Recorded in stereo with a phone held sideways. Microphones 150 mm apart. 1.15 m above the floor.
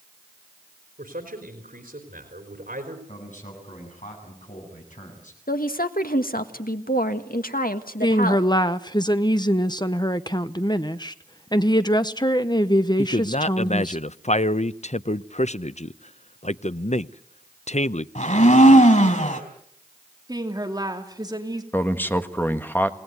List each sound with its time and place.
1.0 s a man speaking: 85° right, 4 m
3.1 s a man speaking: 60° left (ahead or behind), 7.5 m
5.5 s a woman speaking: 75° left (ahead or behind), 1.6 m
8.0 s a woman speaking: 30° left (ahead or behind), 0.8 m
13.0 s a man speaking: 50° left (ahead or behind), 0.6 m
18.1 s a blender: 55° left (ahead or behind), 4 m
20.3 s a woman speaking: 25° right (ahead or behind), 2.5 m
21.7 s a man speaking: 15° left (ahead or behind), 1.6 m